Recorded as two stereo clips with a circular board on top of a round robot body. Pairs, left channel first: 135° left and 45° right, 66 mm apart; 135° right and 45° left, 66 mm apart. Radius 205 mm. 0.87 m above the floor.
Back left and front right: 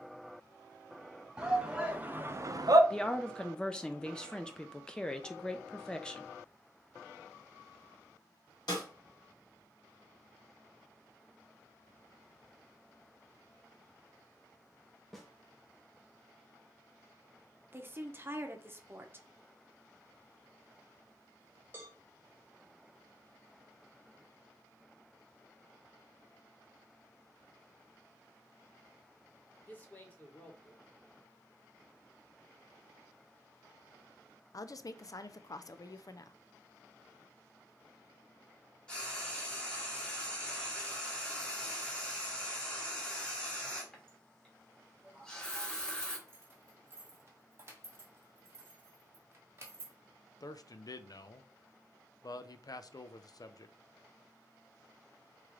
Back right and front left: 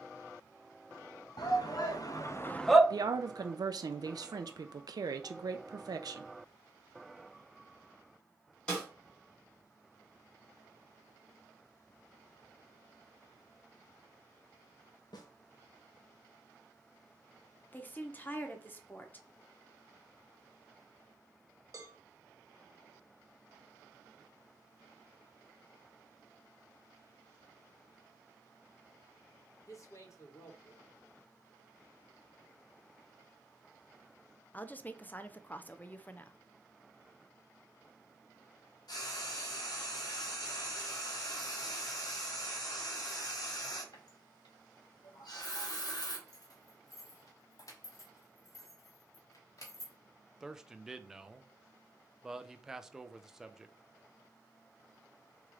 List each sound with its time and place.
1.4 s a shout: 125° right, 1.8 m; by 2.8 s 35° right, 0.7 m
2.9 s a woman speaking: 55° left, 0.5 m
8.7 s a snare drum: 150° left, 1.6 m
15.1 s a snare drum: 140° right, 0.6 m
17.7 s a woman speaking: 85° right, 1.1 m
21.7 s a cowbell: 10° left, 1.0 m
29.7 s a man speaking: 165° right, 1.6 m
34.5 s a woman speaking: 160° left, 0.5 m
38.9 s frying: 150° right, 1.3 m
43.9 s a running tap: 145° right, 1.4 m
46.3 s keys jangling: 100° right, 0.8 m
50.4 s a man speaking: 130° left, 0.6 m